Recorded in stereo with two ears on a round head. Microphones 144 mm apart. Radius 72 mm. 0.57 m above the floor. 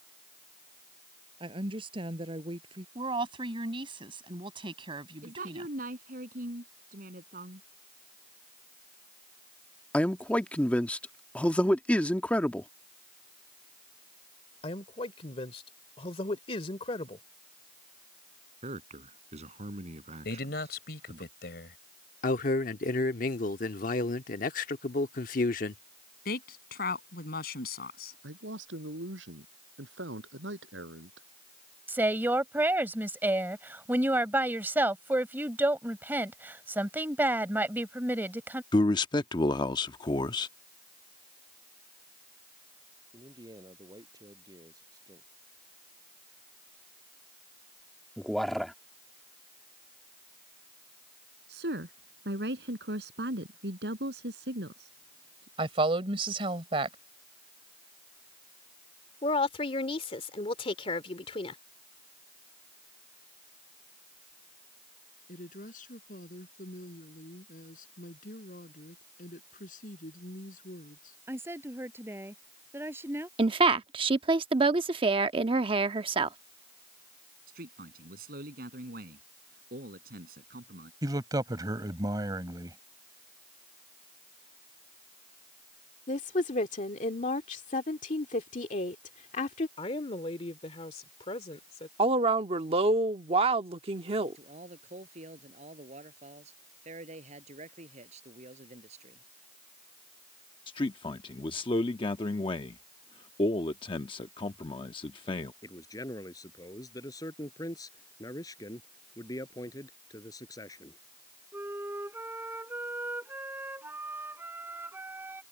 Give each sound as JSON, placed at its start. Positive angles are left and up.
{"t": 1.4, "sound": "a woman speaking", "side_deg": -30}
{"t": 3.0, "sound": "a woman speaking", "side_deg": -30}
{"t": 5.2, "sound": "a woman speaking", "side_deg": -55}
{"t": 9.9, "sound": "a man speaking", "side_deg": 10}
{"t": 14.6, "sound": "a man speaking", "side_deg": 35}
{"t": 18.6, "sound": "a man speaking", "side_deg": -45}
{"t": 20.2, "sound": "a man speaking", "side_deg": 70}
{"t": 22.2, "sound": "a man speaking", "side_deg": 55}
{"t": 26.2, "sound": "a woman speaking", "side_deg": 65}
{"t": 28.2, "sound": "a man speaking", "side_deg": -90}
{"t": 31.9, "sound": "a woman speaking", "side_deg": -10}
{"t": 38.7, "sound": "a man speaking", "side_deg": 30}
{"t": 43.1, "sound": "a man speaking", "side_deg": -25}
{"t": 48.2, "sound": "a man speaking", "side_deg": 0}
{"t": 51.5, "sound": "a woman speaking", "side_deg": -75}
{"t": 55.6, "sound": "a woman speaking", "side_deg": -35}
{"t": 59.2, "sound": "a woman speaking", "side_deg": 35}
{"t": 65.3, "sound": "a woman speaking", "side_deg": 55}
{"t": 71.3, "sound": "a woman speaking", "side_deg": -15}
{"t": 73.4, "sound": "a woman speaking", "side_deg": -30}
{"t": 77.5, "sound": "a man speaking", "side_deg": -60}
{"t": 81.0, "sound": "a man speaking", "side_deg": -25}
{"t": 86.1, "sound": "a woman speaking", "side_deg": 50}
{"t": 89.8, "sound": "a woman speaking", "side_deg": 35}
{"t": 92.0, "sound": "a woman speaking", "side_deg": -35}
{"t": 94.3, "sound": "a man speaking", "side_deg": -45}
{"t": 100.7, "sound": "a man speaking", "side_deg": 30}
{"t": 105.6, "sound": "a man speaking", "side_deg": 25}
{"t": 111.5, "sound": "a flute", "side_deg": -15}